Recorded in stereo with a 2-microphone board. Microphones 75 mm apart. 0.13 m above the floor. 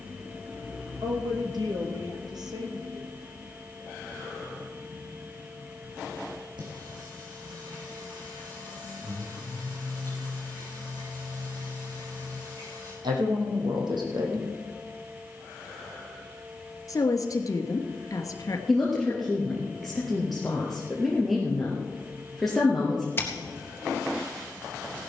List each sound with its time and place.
1.0 s a woman speaking: 65° right (ahead or behind), 2.5 m; by 3.1 s 55° right (ahead or behind), 3 m
6.6 s singing: 80° right, 6.5 m
13.0 s a woman speaking: 70° right (ahead or behind), 5 m
16.9 s a woman speaking: 50° left (ahead or behind), 1.9 m
18.7 s a woman speaking: centre (ahead or behind), 2.5 m
23.2 s scissors: 30° left (ahead or behind), 2 m